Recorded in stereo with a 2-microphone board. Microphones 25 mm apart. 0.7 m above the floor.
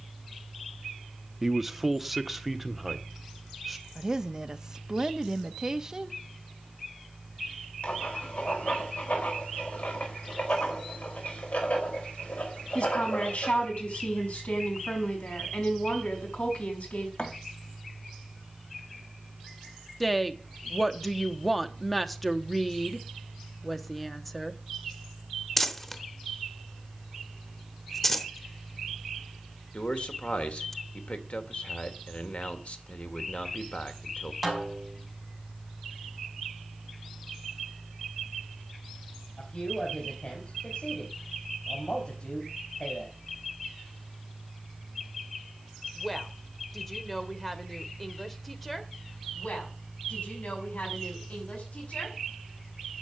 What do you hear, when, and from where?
1.4 s a man speaking: 10° right (ahead or behind), 0.8 m; by 3.9 s centre (ahead or behind), 2.5 m
4.0 s a woman speaking: 20° right (ahead or behind), 0.7 m
7.8 s writing: 75° left (ahead or behind), 4 m
12.8 s a woman speaking: 70° left (ahead or behind), 5 m
17.2 s a thud: 60° left (ahead or behind), 2 m
20.0 s a woman speaking: 5° left (ahead or behind), 1.2 m
25.6 s crumpling: 10° left (ahead or behind), 0.9 m
29.7 s a man speaking: 60° left (ahead or behind), 2.0 m
34.4 s a snare drum: 5° right (ahead or behind), 4.5 m
39.4 s a man speaking: 40° left (ahead or behind), 4 m
46.0 s a woman speaking: 5° left (ahead or behind), 2 m
49.4 s a woman speaking: 75° left (ahead or behind), 6.5 m